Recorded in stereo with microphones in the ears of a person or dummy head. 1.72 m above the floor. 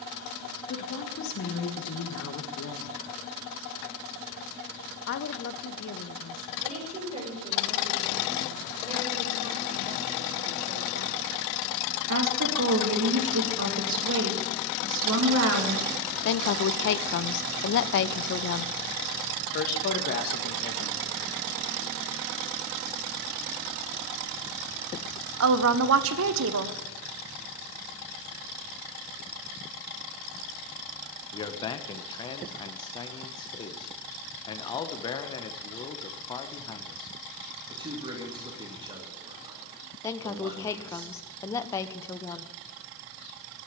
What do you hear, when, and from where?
0.7 s a woman speaking: 45° left (ahead or behind), 1.7 m; by 3.0 s 70° left (ahead or behind), 1.8 m
5.1 s a woman speaking: 50° left (ahead or behind), 1.1 m
6.6 s a woman speaking: 25° right (ahead or behind), 6 m
12.1 s a woman speaking: 65° right (ahead or behind), 3 m
16.2 s a woman speaking: 55° left (ahead or behind), 0.7 m
19.4 s a man speaking: 55° left (ahead or behind), 1.9 m
25.4 s a woman speaking: 75° right (ahead or behind), 1.0 m
31.3 s a man speaking: 15° left (ahead or behind), 1.0 m
37.7 s a man speaking: 30° right (ahead or behind), 2.0 m
40.0 s a woman speaking: 25° left (ahead or behind), 1.1 m